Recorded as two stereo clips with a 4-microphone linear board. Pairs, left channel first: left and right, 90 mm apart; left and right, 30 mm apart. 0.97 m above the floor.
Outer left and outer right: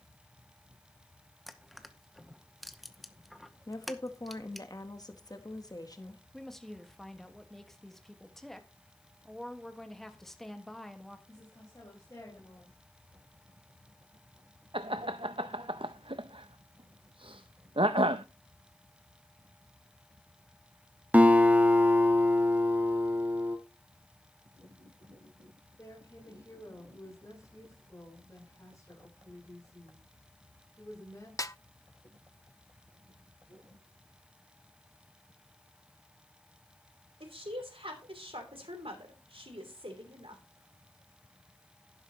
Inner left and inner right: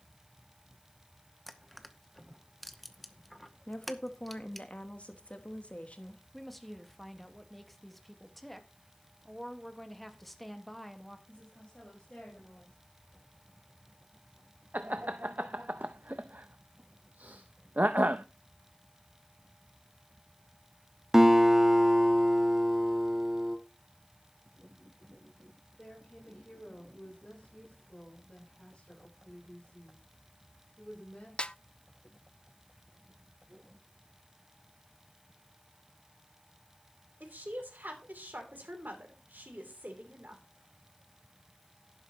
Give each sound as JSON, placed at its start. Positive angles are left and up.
{"t": 1.5, "sound": "crushing", "side_deg": 0, "distance_m": 0.9}
{"t": 3.7, "sound": "a woman speaking", "side_deg": 40, "distance_m": 1.1}
{"t": 6.3, "sound": "a woman speaking", "side_deg": 5, "distance_m": 1.5}
{"t": 11.3, "sound": "a woman speaking", "side_deg": 40, "distance_m": 5.0}
{"t": 14.7, "sound": "laughter", "side_deg": -65, "distance_m": 0.5}
{"t": 21.1, "sound": "a guitar", "side_deg": -15, "distance_m": 1.1}
{"t": 25.8, "sound": "a woman speaking", "side_deg": 30, "distance_m": 9.0}
{"t": 31.4, "sound": "a snare drum", "side_deg": 35, "distance_m": 0.5}
{"t": 37.2, "sound": "a woman speaking", "side_deg": -75, "distance_m": 3.0}